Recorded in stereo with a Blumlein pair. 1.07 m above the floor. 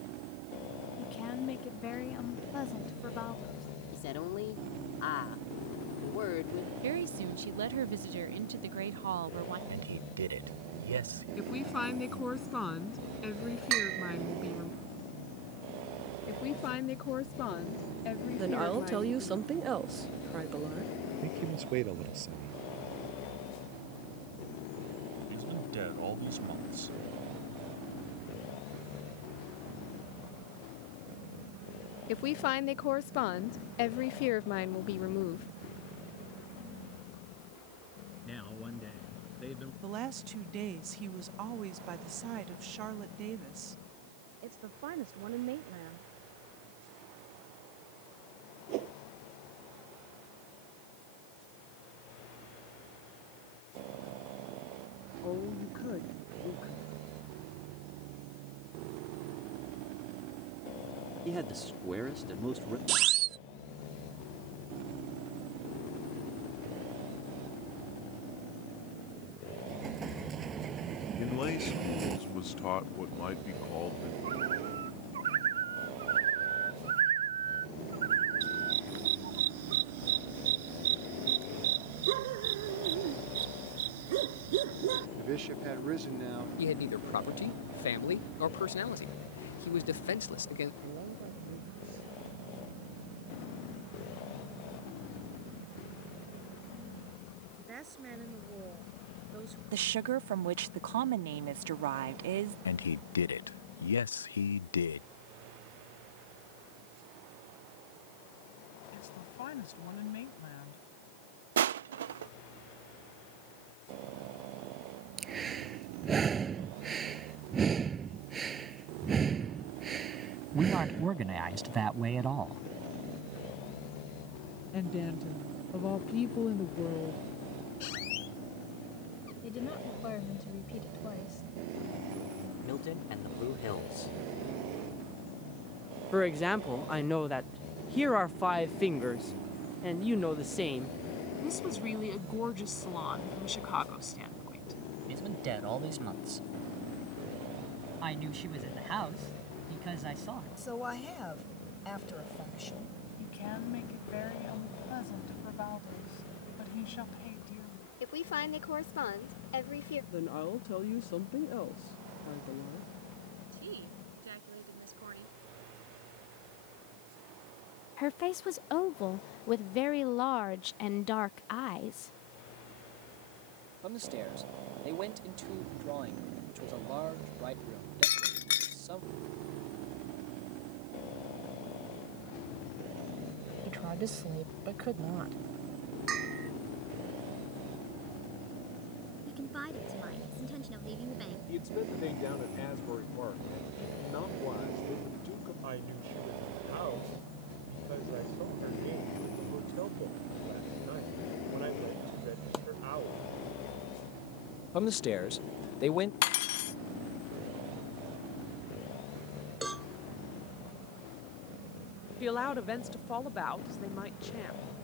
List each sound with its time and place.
1.0 s a woman speaking: 30° left
3.9 s a woman speaking: 50° left
6.8 s a woman speaking: 65° right
9.7 s a man speaking: 70° right
11.4 s a woman speaking: 10° left
13.7 s a bell: 40° right
16.3 s a woman speaking: 35° left
18.4 s a woman speaking: 25° right
21.2 s a man speaking: 45° right
25.3 s a man speaking: 60° right
32.1 s a woman speaking: 45° left
38.2 s a man speaking: 10° left
39.8 s a woman speaking: 35° right
44.4 s a woman speaking: 55° right
48.7 s a whoosh: 40° right
55.2 s a woman speaking: 40° left
61.2 s a man speaking: 10° right
62.9 s a siren: 35° right
69.7 s an explosion: 25° right
71.2 s a man speaking: 35° left
74.2 s a bird: 65° right
78.4 s a dog barking: 55° right
85.2 s a man speaking: 40° right
86.6 s a man speaking: 65° left
90.8 s a man speaking: 55° right
97.6 s a woman speaking: 20° right
99.7 s a woman speaking: 55° right
102.7 s a man speaking: 70° left
108.9 s a woman speaking: 55° left
111.6 s crushing: 65° right
115.2 s breathing: 20° right
120.5 s a man speaking: 20° right
124.7 s a woman speaking: 25° left
127.8 s a squeak: 50° left
129.4 s a woman speaking: 30° left
132.6 s a man speaking: 55° left
136.1 s a man speaking: 5° left
141.4 s a woman speaking: 20° left
145.1 s a man speaking: 40° right
148.0 s a woman speaking: 30° right
150.6 s a woman speaking: 10° left
153.2 s a woman speaking: 50° left
158.0 s a woman speaking: 60° left
160.1 s a woman speaking: 55° left
163.5 s a woman speaking: 70° right
168.0 s a woman speaking: 40° left
173.8 s a man speaking: 45° right
178.0 s breaking glass: 60° left
183.7 s a woman speaking: 40° right
186.1 s a bell: 25° right
189.3 s a woman speaking: 10° right
191.5 s a man speaking: 45° left
195.6 s a woman speaking: 55° right
202.5 s chopping: 15° left
204.7 s a man speaking: 35° left
206.2 s cutlery clinking: 55° left
209.6 s a cowbell: 5° right
212.2 s a woman speaking: 25° left